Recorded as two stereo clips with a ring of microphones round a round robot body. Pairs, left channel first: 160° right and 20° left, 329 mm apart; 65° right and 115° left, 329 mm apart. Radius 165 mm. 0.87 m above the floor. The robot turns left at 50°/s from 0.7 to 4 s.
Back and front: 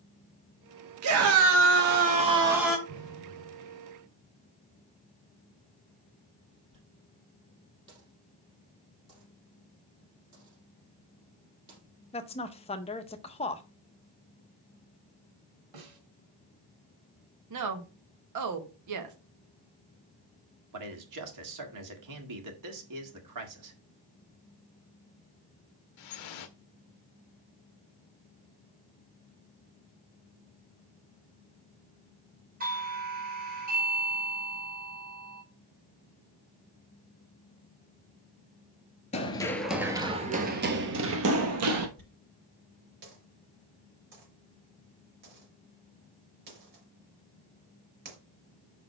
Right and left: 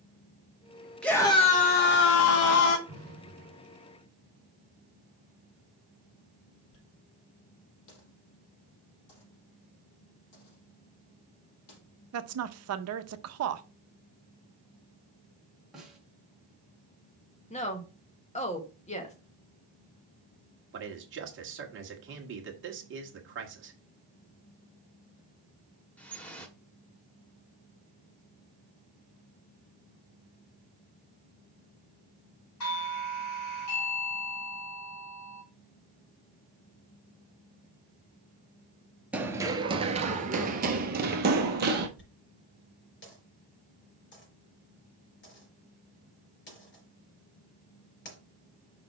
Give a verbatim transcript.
That's not thunder, it's a caw. No. Oh, yes. But it is just as certain as it can be that this is the crisis.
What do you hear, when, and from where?
1.0 s a scream: 20° left, 0.8 m; by 2.8 s 70° right, 0.8 m
2.9 s an explosion: 65° left, 4.5 m; by 3.8 s 20° left, 4.5 m
6.7 s a dropped coin: 35° right, 3.5 m
12.1 s a woman speaking: 135° left, 0.7 m
15.7 s a snare drum: 25° left, 2 m
17.5 s a woman speaking: straight ahead, 1.3 m
20.7 s a man speaking: 55° left, 1.7 m
26.0 s dripping: 155° right, 0.9 m
32.6 s a doorbell: 40° right, 2.5 m
39.1 s running footsteps: 170° right, 0.8 m; by 41.9 s 55° left, 1.5 m
42.0 s a dropped coin: 10° right, 4 m